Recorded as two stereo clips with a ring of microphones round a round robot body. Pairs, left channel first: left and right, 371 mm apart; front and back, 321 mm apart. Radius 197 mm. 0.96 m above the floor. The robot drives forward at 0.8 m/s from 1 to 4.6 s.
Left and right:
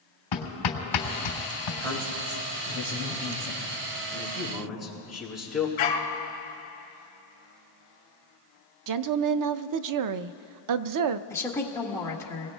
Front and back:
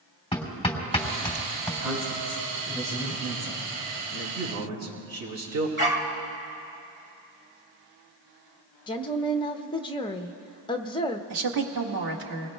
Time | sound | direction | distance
0.3 | hammering | 75° left | 3.5 m
1.8 | a woman speaking | 100° right | 5 m
4.1 | a man speaking | straight behind | 4.5 m
5.8 | a dog barking | 120° left | 3 m
8.9 | a woman speaking | 70° right | 0.5 m
11.3 | a woman speaking | 175° left | 1.8 m